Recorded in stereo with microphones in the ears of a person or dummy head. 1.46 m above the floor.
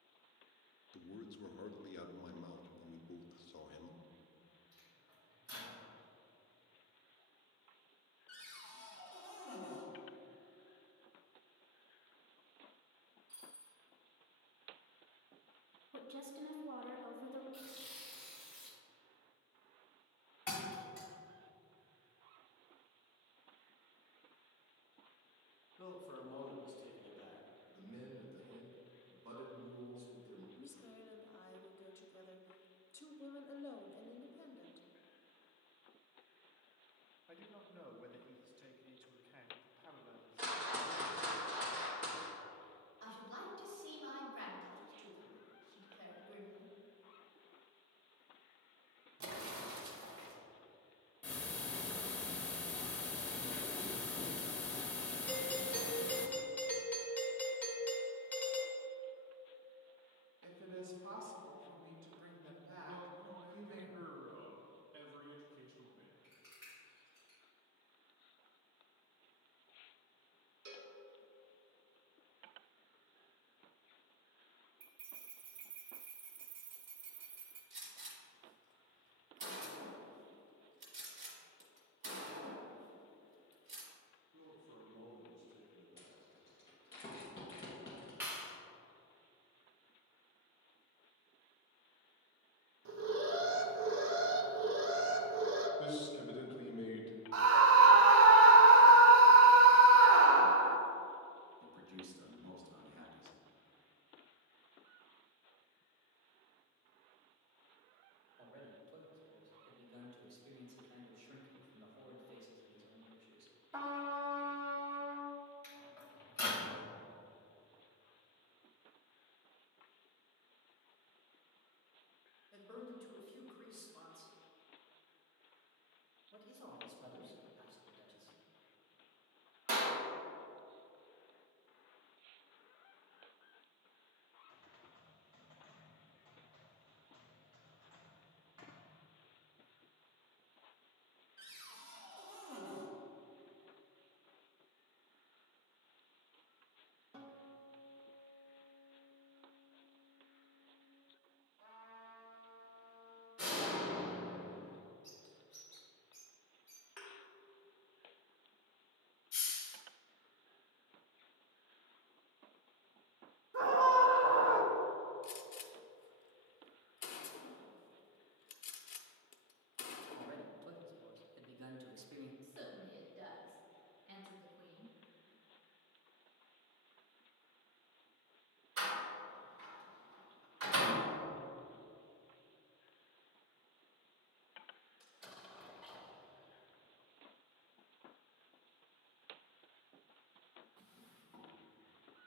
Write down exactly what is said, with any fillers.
The words were hardly out of my mouth when we both saw him. Put just enough water over the... Philip for a moment was taken aback. The men at the head butted mules with their... Miss Hale and I will go together. Two women alone and independent. I do not know whether he has taken into account the parallels. I should like to see my granddaughter too, he declared grimly. If it is possible for me to bring them back, you may hear of every educational thing. This evidently made... It produced a most unhappy sound. Already, Plymouth had begun to experience a kind of shrinking from the horrid faces of his own pictures. It burned into a few crease spots. What is all this, brothers? Asked the Duchess. To experience. Certainly it does, answered the Queen.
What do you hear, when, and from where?
0.9 s a man speaking: 55° left (ahead or behind), 0.5 m
4.7 s a microwave: 20° right (ahead or behind), 1.6 m
8.3 s a cupboard door: 5° left (ahead or behind), 0.8 m
13.3 s a dropped coin: 15° right (ahead or behind), 1.3 m
15.9 s a woman speaking: 45° right (ahead or behind), 0.8 m
17.5 s tearing paper: centre (ahead or behind), 0.7 m
20.5 s a thud: 10° left (ahead or behind), 1.6 m
25.8 s a man speaking: 25° left (ahead or behind), 1.3 m
27.7 s a man speaking: 40° right (ahead or behind), 1.4 m
30.6 s a woman speaking: 15° left (ahead or behind), 0.6 m
37.3 s a man speaking: 10° right (ahead or behind), 0.7 m
40.4 s a whoosh: 40° right (ahead or behind), 1.1 m
43.0 s a woman speaking: 75° right (ahead or behind), 1.7 m
49.2 s an explosion: 60° right (ahead or behind), 0.9 m
51.2 s ticking: 5° left (ahead or behind), 0.5 m
55.3 s a doorbell: 10° left (ahead or behind), 0.9 m
60.4 s a woman speaking: 60° right (ahead or behind), 0.7 m
62.9 s a man speaking: 70° right (ahead or behind), 0.7 m
66.2 s a rattle: 15° right (ahead or behind), 2 m
70.7 s a cowbell: 60° right (ahead or behind), 0.9 m
74.8 s cutlery clinking: 45° right (ahead or behind), 0.8 m
77.7 s a gunshot: 55° right (ahead or behind), 1.5 m
84.3 s a man speaking: 70° right (ahead or behind), 1.0 m
86.0 s a rattle: 25° left (ahead or behind), 1.6 m
88.2 s a clap: 10° right (ahead or behind), 0.7 m
92.8 s an alarm: 75° right (ahead or behind), 0.6 m
95.8 s a man speaking: 35° left (ahead or behind), 0.8 m
97.3 s a scream: 85° right, 0.5 m
101.6 s a man speaking: 70° right (ahead or behind), 1.3 m
108.4 s a man speaking: 85° right, 1.5 m
113.7 s a trumpet: 20° right (ahead or behind), 0.7 m
115.6 s a microwave: 15° left (ahead or behind), 1.2 m
122.5 s a woman speaking: 5° left (ahead or behind), 1.4 m
126.3 s a man speaking: 25° right (ahead or behind), 1.3 m
129.7 s a clap: 45° right (ahead or behind), 1.3 m
134.5 s typing on a keyboard: 25° right (ahead or behind), 1.1 m
141.4 s a cupboard door: 30° right (ahead or behind), 0.6 m
147.1 s a guitar: 30° right (ahead or behind), 0.7 m
151.6 s a trumpet: 55° right (ahead or behind), 1.3 m
153.4 s a door slam: 5° right (ahead or behind), 1.7 m
155.0 s a bird: 15° left (ahead or behind), 1.5 m
157.0 s a thud: centre (ahead or behind), 1.2 m
159.3 s a hiss: 45° left (ahead or behind), 0.8 m
163.5 s a scream: 75° right (ahead or behind), 0.8 m
165.2 s a gunshot: 45° left (ahead or behind), 0.5 m
170.2 s a man speaking: 80° right, 0.7 m
172.4 s a woman speaking: 70° right (ahead or behind), 1.2 m
178.8 s a door slam: 70° right (ahead or behind), 1.7 m
185.0 s an explosion: 5° right (ahead or behind), 0.5 m
190.8 s a drawer: 5° left (ahead or behind), 0.7 m